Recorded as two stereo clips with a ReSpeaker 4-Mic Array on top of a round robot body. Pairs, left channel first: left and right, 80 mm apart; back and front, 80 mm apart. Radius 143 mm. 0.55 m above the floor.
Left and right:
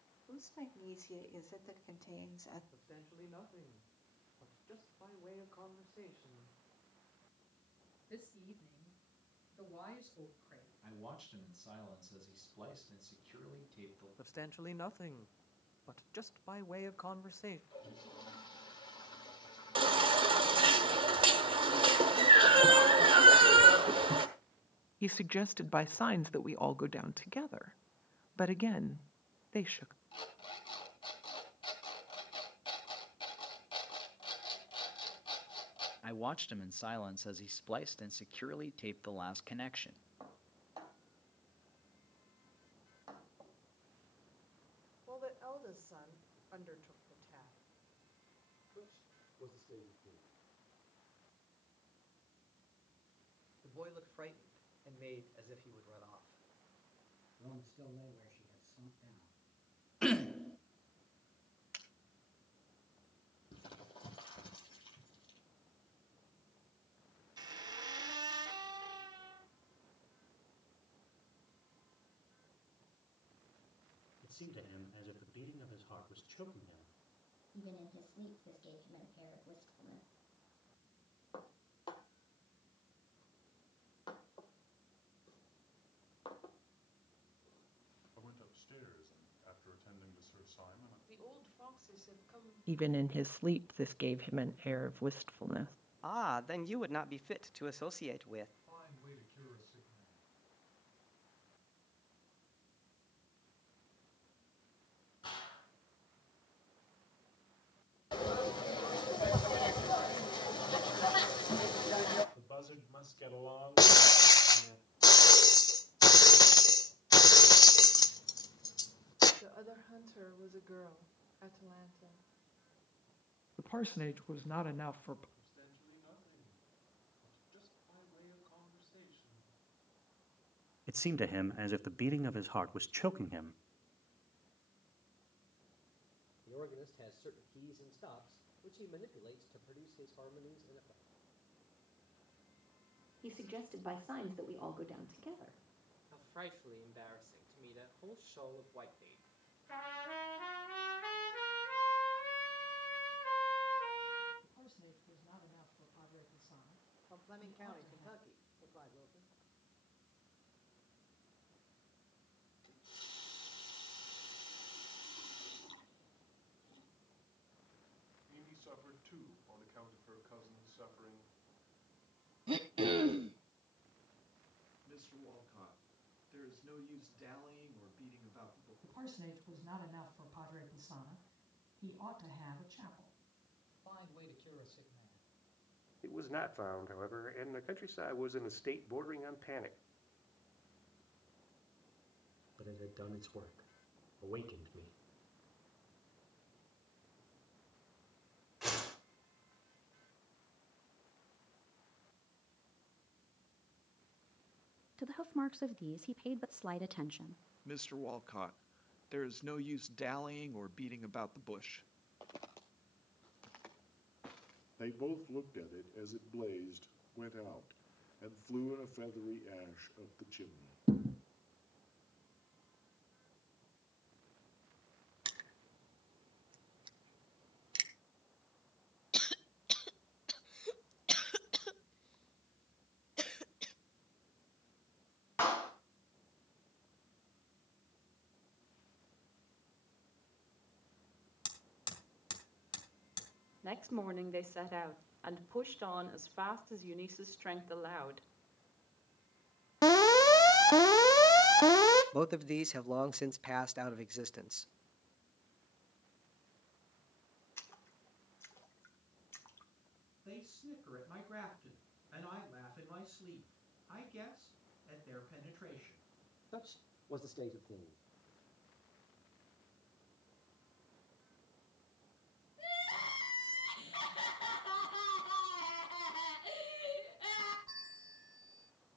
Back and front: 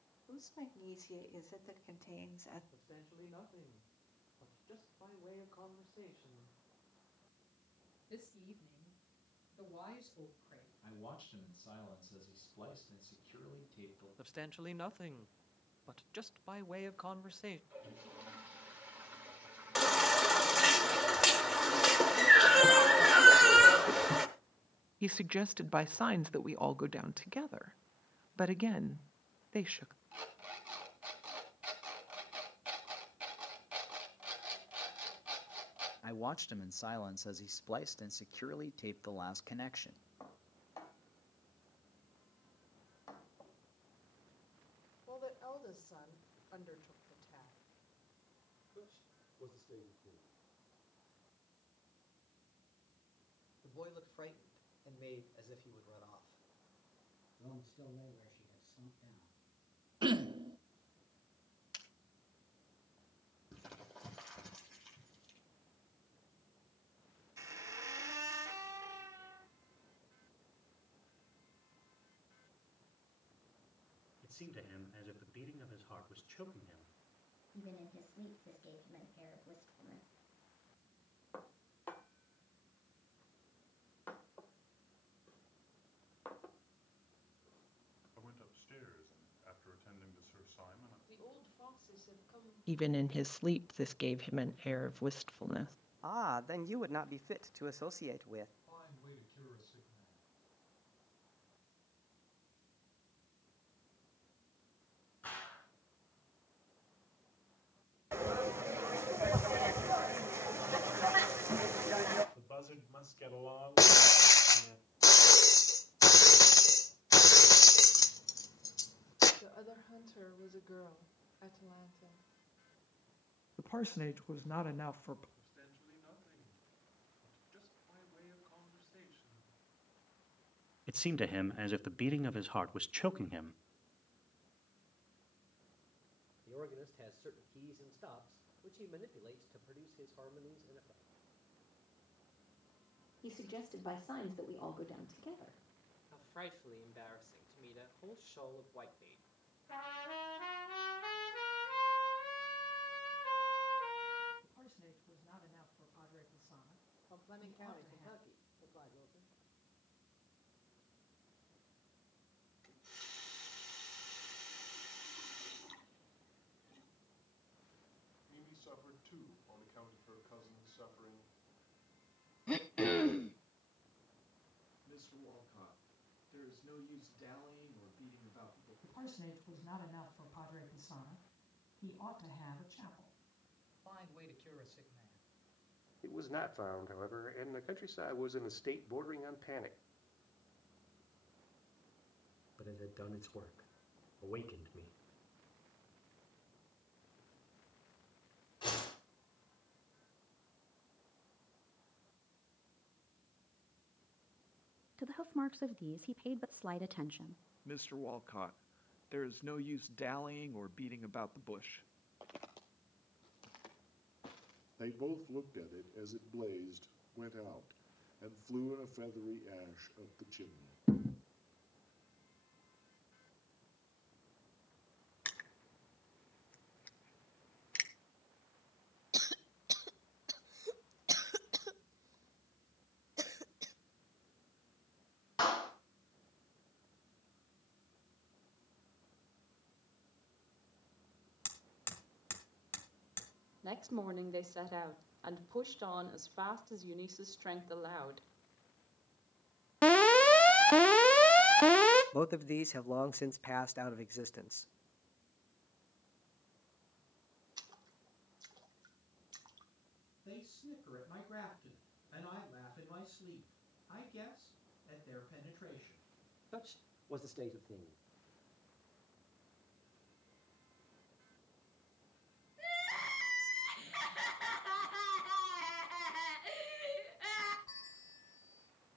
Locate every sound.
0.3 s a woman speaking: 145° left, 3 m; by 2.6 s 125° left, 2.0 m
2.7 s a man speaking: 155° left, 3 m
8.1 s a woman speaking: 160° left, 8.5 m
10.8 s a man speaking: 175° right, 7 m
14.2 s a man speaking: 80° left, 0.8 m
17.7 s a toilet flushing: 75° left, 3.5 m
19.8 s a baby crying: 90° right, 1.6 m
25.0 s a woman speaking: 55° left, 0.6 m
30.1 s an alarm clock: 75° left, 3.5 m
36.0 s a man speaking: 160° left, 0.8 m
40.2 s dishes clattering: 135° right, 3.5 m
45.1 s a woman speaking: 155° right, 2.5 m
48.8 s a man speaking: 145° left, 10 m
53.6 s a man speaking: 160° right, 2.5 m
57.4 s a man speaking: 145° right, 8 m
60.0 s throat clearing: 10° left, 0.8 m
61.7 s a finger snap: 150° right, 2 m
63.5 s crumpling: 100° left, 6 m
67.4 s a squeak: 50° right, 0.8 m
74.2 s a man speaking: 105° left, 8 m
77.5 s a woman speaking: 125° left, 6.5 m
81.3 s dishes clattering: 110° left, 1.8 m
88.2 s a man speaking: 115° left, 3.5 m
91.1 s a woman speaking: 170° right, 3.5 m
92.7 s a woman speaking: 95° right, 0.7 m
96.0 s a man speaking: 5° left, 0.8 m
98.7 s a woman speaking: 150° right, 7.5 m
105.2 s a gunshot: 110° left, 3 m
108.1 s frying: 60° left, 1.2 m
112.3 s a man speaking: 130° left, 4 m
113.8 s breaking glass: 135° left, 0.7 m
119.4 s a woman speaking: 150° right, 2.5 m
123.6 s a man speaking: 145° left, 1.1 m
125.4 s a man speaking: 105° left, 8.5 m
130.9 s a man speaking: 65° right, 0.9 m
136.5 s a man speaking: 75° left, 2 m
143.2 s a woman speaking: 160° right, 2.5 m
146.1 s a man speaking: 140° right, 2 m
149.7 s a trumpet: 160° left, 8 m
154.4 s a man speaking: 120° left, 6.5 m
157.1 s a man speaking: 175° left, 2 m
162.6 s a running tap: 100° left, 7 m
168.3 s a man speaking: 155° right, 4.5 m
172.5 s throat clearing: 100° right, 0.6 m
174.8 s a woman speaking: 170° right, 8.5 m
178.8 s a man speaking: 140° right, 5 m
183.8 s a woman speaking: 90° left, 5 m
186.0 s a man speaking: 145° left, 1.5 m
192.6 s a man speaking: 125° right, 3.5 m
198.6 s a whoosh: 175° right, 3.5 m
205.0 s a woman speaking: 35° right, 0.8 m
207.7 s a woman speaking: 160° left, 0.7 m
212.2 s footsteps: 40° left, 0.5 m; by 214.7 s 170° left, 2.5 m
214.8 s a man speaking: 40° left, 2 m
220.9 s a thud: 70° right, 0.6 m
225.2 s crushing: 110° right, 0.7 m
229.1 s a cough: 15° left, 0.8 m
235.4 s a clap: 155° left, 5 m
241.4 s hammering: 115° left, 1.8 m
243.6 s a woman speaking: 30° right, 1.9 m
249.8 s an alarm: 110° left, 1.6 m
252.1 s a man speaking: 160° right, 0.6 m
257.6 s a splash: 30° left, 1.4 m
260.2 s a man speaking: 170° right, 7.5 m
266.5 s a man speaking: 90° left, 2 m
272.6 s crying: 95° left, 3 m
277.7 s a bell: 135° right, 3 m